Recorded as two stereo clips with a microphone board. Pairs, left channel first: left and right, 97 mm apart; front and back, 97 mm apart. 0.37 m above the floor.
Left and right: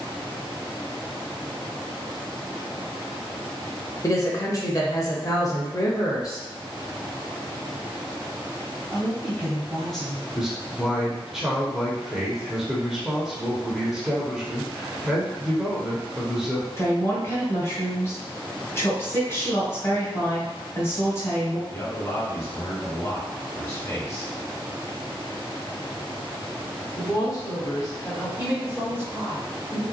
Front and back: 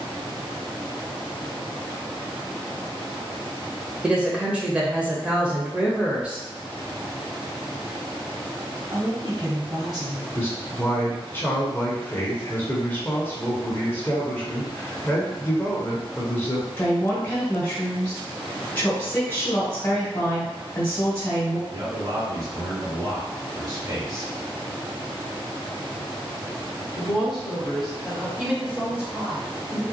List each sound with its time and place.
4.0 s a woman speaking: 110° left, 1.0 m
8.9 s a woman speaking: 170° left, 1.8 m
10.3 s a man speaking: 15° right, 1.1 m
16.8 s a woman speaking: 50° left, 1.5 m
21.7 s a man speaking: 145° left, 1.6 m
27.0 s a woman speaking: 90° left, 1.2 m
28.4 s a woman speaking: 115° right, 1.3 m